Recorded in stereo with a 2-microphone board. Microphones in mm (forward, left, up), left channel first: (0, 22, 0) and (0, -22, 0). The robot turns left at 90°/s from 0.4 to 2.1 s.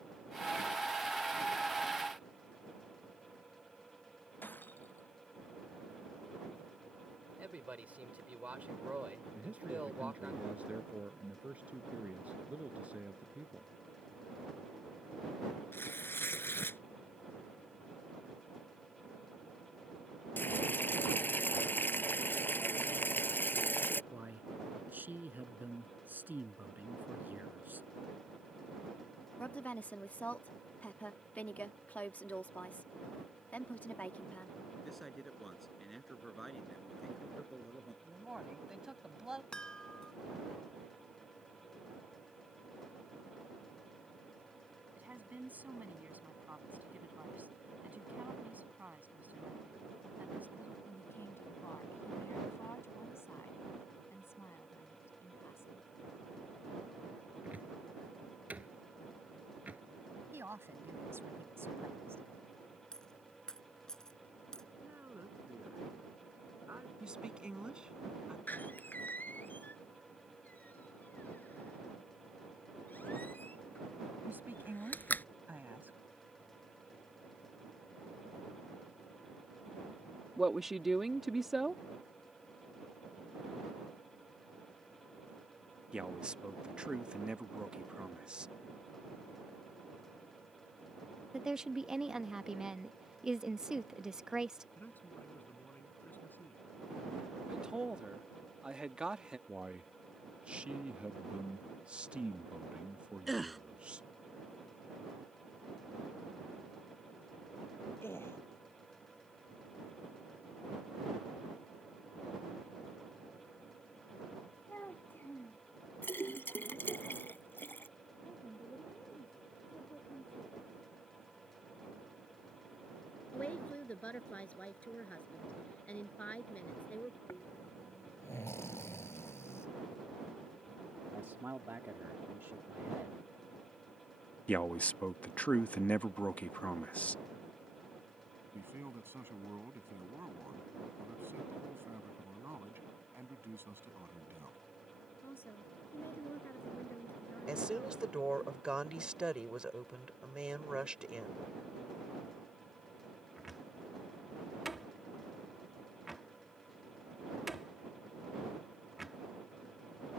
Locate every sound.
4.4 s breaking glass: 50° left (ahead or behind)
7.4 s a man speaking: 35° right (ahead or behind)
9.3 s a man speaking: 35° right (ahead or behind)
15.7 s tearing paper: 65° left (ahead or behind)
20.4 s boiling: 50° left (ahead or behind)
24.1 s a man speaking: 45° right (ahead or behind)
29.4 s a woman speaking: 40° left (ahead or behind)
34.8 s a man speaking: 5° left (ahead or behind)
38.0 s a man speaking: 10° right (ahead or behind)
39.5 s a chime: 20° left (ahead or behind)
45.0 s a woman speaking: 40° right (ahead or behind)
50.9 s a woman speaking: 75° left (ahead or behind)
57.4 s a cupboard door: 40° right (ahead or behind)
60.3 s a woman speaking: 70° right (ahead or behind)
62.9 s a dropped coin: 15° left (ahead or behind)
64.8 s a woman speaking: 55° right (ahead or behind)
67.0 s a woman speaking: 20° right (ahead or behind)
68.5 s a door slam: 45° left (ahead or behind)
74.2 s a woman speaking: 45° right (ahead or behind)
80.4 s a woman speaking: 10° right (ahead or behind)
85.9 s a man speaking: 25° right (ahead or behind)
91.3 s a woman speaking: 15° right (ahead or behind)
94.8 s a man speaking: 50° left (ahead or behind)
97.5 s a man speaking: 20° right (ahead or behind)
99.5 s a man speaking: 25° right (ahead or behind)
103.3 s a gasp: centre (ahead or behind)
108.0 s a gasp: 65° left (ahead or behind)
114.7 s a child speaking: 50° left (ahead or behind)
116.0 s a splash: 60° left (ahead or behind)
118.2 s a woman speaking: 40° left (ahead or behind)
123.3 s a woman speaking: 30° left (ahead or behind)
127.3 s snoring: 90° left
131.1 s a man speaking: 65° right (ahead or behind)
134.5 s a man speaking: 35° left (ahead or behind)
138.5 s a man speaking: 60° right (ahead or behind)
145.2 s a woman speaking: 60° left (ahead or behind)
147.5 s a woman speaking: 25° right (ahead or behind)
153.4 s a cupboard door: 5° right (ahead or behind)